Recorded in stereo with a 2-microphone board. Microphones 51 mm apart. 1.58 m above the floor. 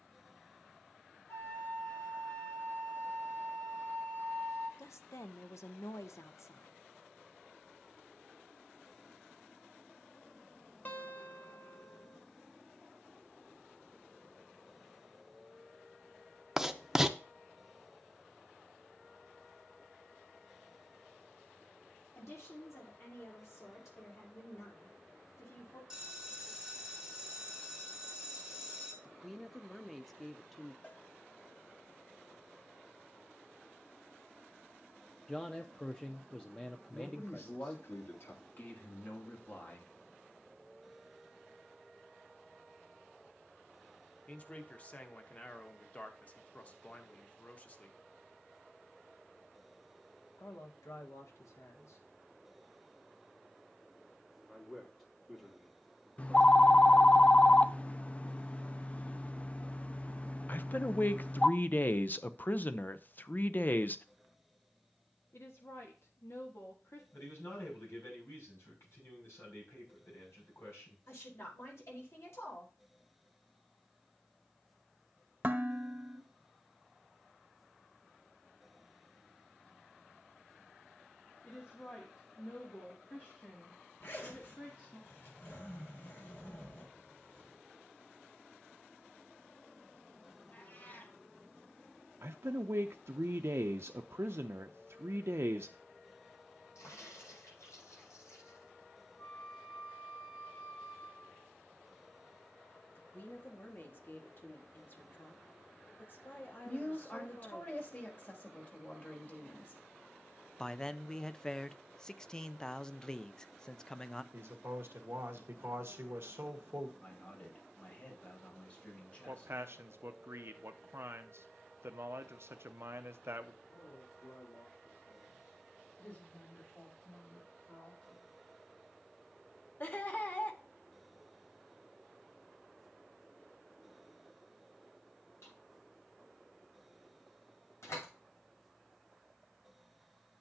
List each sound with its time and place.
1.3 s a flute: 50° left (ahead or behind), 2 m
4.8 s a woman speaking: 75° left (ahead or behind), 0.8 m
10.8 s a guitar: 40° left (ahead or behind), 1.1 m
16.6 s writing: 10° right (ahead or behind), 0.7 m
22.1 s a woman speaking: 65° left (ahead or behind), 3.5 m
25.9 s a bell: 10° right (ahead or behind), 2 m
29.0 s a woman speaking: 5° left (ahead or behind), 0.6 m
30.8 s a cowbell: 40° left (ahead or behind), 1.9 m
35.3 s a man speaking: 15° left (ahead or behind), 0.6 m
36.9 s a man speaking: 60° left (ahead or behind), 2.5 m
38.5 s a man speaking: 40° left (ahead or behind), 2.5 m
44.3 s a man speaking: 30° left (ahead or behind), 1.1 m
50.4 s a man speaking: 75° left (ahead or behind), 1.5 m
54.5 s a man speaking: 10° left (ahead or behind), 3 m
56.2 s a phone ringing: 25° left (ahead or behind), 0.5 m
60.5 s a man speaking: 40° left (ahead or behind), 0.7 m
65.3 s a woman speaking: 65° left (ahead or behind), 1.6 m
67.1 s a man speaking: 60° left (ahead or behind), 6.5 m
71.1 s a woman speaking: 70° left (ahead or behind), 4.5 m
75.4 s dishes clattering: 40° right (ahead or behind), 1.0 m
81.4 s a woman speaking: 45° left (ahead or behind), 2.5 m
84.0 s a zipper: 55° left (ahead or behind), 4.5 m
90.5 s a cat meowing: 40° left (ahead or behind), 4.5 m
92.2 s a man speaking: 65° right (ahead or behind), 0.5 m
96.8 s a crack: 80° left, 8 m
99.2 s a flute: 75° left (ahead or behind), 8 m
103.0 s a woman speaking: 45° left (ahead or behind), 1.9 m
106.7 s a woman speaking: 40° left (ahead or behind), 2.5 m
110.6 s a man speaking: 15° left (ahead or behind), 0.5 m
114.3 s a man speaking: 55° right (ahead or behind), 1.5 m
117.0 s a man speaking: 30° left (ahead or behind), 6 m
119.3 s a man speaking: 60° right (ahead or behind), 0.7 m
123.7 s a man speaking: 80° left, 4 m
126.0 s a woman speaking: 35° left (ahead or behind), 5.5 m
129.8 s laughter: 40° left (ahead or behind), 1.8 m
135.4 s a snare drum: 60° left (ahead or behind), 6 m
137.8 s a door slam: 70° left (ahead or behind), 7.5 m